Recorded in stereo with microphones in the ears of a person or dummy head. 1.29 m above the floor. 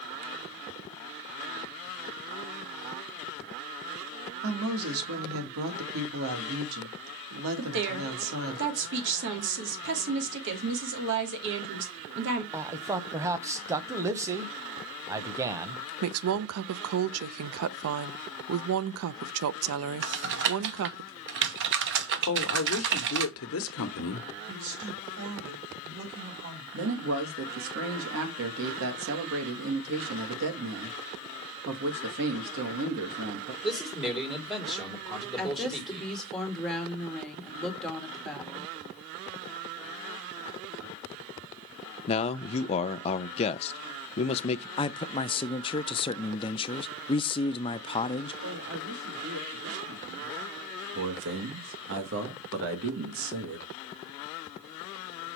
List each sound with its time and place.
4.4 s a woman speaking: 75° right (ahead or behind), 2 m
7.6 s a woman speaking: 60° right (ahead or behind), 2 m
12.5 s a man speaking: 20° right (ahead or behind), 0.8 m
16.0 s a woman speaking: 70° right (ahead or behind), 0.6 m
20.0 s typing on a keyboard: 65° right (ahead or behind), 0.9 m
22.3 s a man speaking: 70° left (ahead or behind), 1.1 m
24.5 s a woman speaking: 75° right (ahead or behind), 4.5 m
26.7 s a man speaking: 65° right (ahead or behind), 2 m
33.6 s a man speaking: centre (ahead or behind), 2.5 m
35.4 s a woman speaking: 5° left (ahead or behind), 2.0 m
42.1 s a man speaking: 35° left (ahead or behind), 0.5 m
44.8 s a man speaking: 20° left (ahead or behind), 0.5 m
48.4 s a man speaking: 75° right (ahead or behind), 3 m
50.9 s a man speaking: 70° right (ahead or behind), 1.5 m